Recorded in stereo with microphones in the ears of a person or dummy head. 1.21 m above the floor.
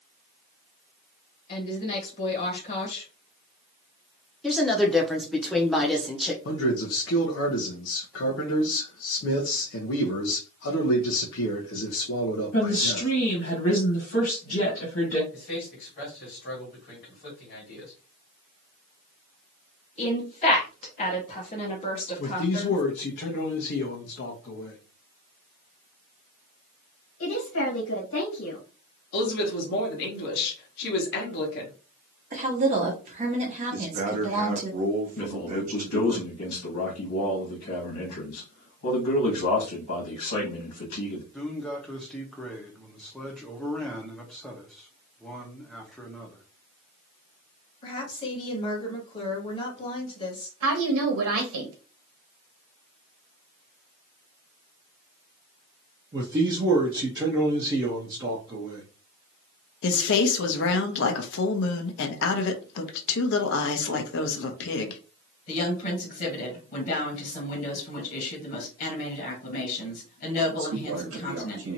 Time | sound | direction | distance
1.5 | a woman speaking | 40° left (ahead or behind) | 1.5 m
4.4 | a woman speaking | centre (ahead or behind) | 0.8 m
6.5 | a man speaking | 60° left (ahead or behind) | 0.7 m
12.5 | a woman speaking | 55° left (ahead or behind) | 1.7 m
15.3 | a man speaking | 55° left (ahead or behind) | 1.6 m
20.0 | a woman speaking | 35° left (ahead or behind) | 0.8 m
22.2 | a man speaking | 65° left (ahead or behind) | 0.7 m
27.2 | a woman speaking | 75° left (ahead or behind) | 1.3 m
29.1 | a woman speaking | 60° left (ahead or behind) | 1.1 m
32.3 | a woman speaking | 30° right (ahead or behind) | 0.8 m
33.7 | a man speaking | 35° right (ahead or behind) | 0.9 m
35.2 | a man speaking | 85° left | 1.3 m
41.3 | a man speaking | 5° left (ahead or behind) | 0.8 m
47.8 | a woman speaking | 30° left (ahead or behind) | 1.1 m
50.6 | a woman speaking | 85° right | 0.9 m
56.1 | a man speaking | 25° right (ahead or behind) | 0.6 m
59.8 | a woman speaking | 70° left (ahead or behind) | 0.8 m
65.5 | a woman speaking | 45° left (ahead or behind) | 1.6 m
70.6 | a man speaking | 65° right (ahead or behind) | 1.0 m